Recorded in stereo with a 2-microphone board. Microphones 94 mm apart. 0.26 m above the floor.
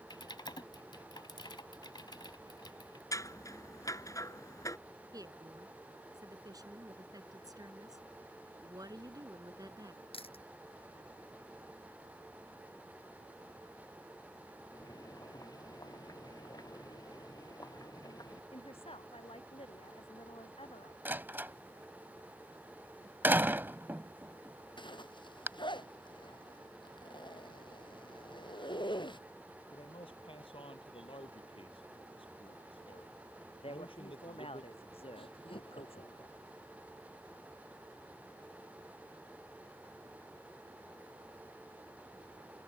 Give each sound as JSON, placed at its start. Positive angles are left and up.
{"t": 0.1, "sound": "typing on a keyboard", "side_deg": 50}
{"t": 3.1, "sound": "scissors", "side_deg": 35}
{"t": 5.1, "sound": "a woman speaking", "side_deg": -40}
{"t": 10.1, "sound": "chewing", "side_deg": 80}
{"t": 14.7, "sound": "boiling", "side_deg": 40}
{"t": 18.5, "sound": "a woman speaking", "side_deg": 80}
{"t": 21.1, "sound": "a door slam", "side_deg": -20}
{"t": 24.8, "sound": "a zipper", "side_deg": 55}
{"t": 29.7, "sound": "a man speaking", "side_deg": 70}
{"t": 33.6, "sound": "a man speaking", "side_deg": 85}
{"t": 35.2, "sound": "laughter", "side_deg": 70}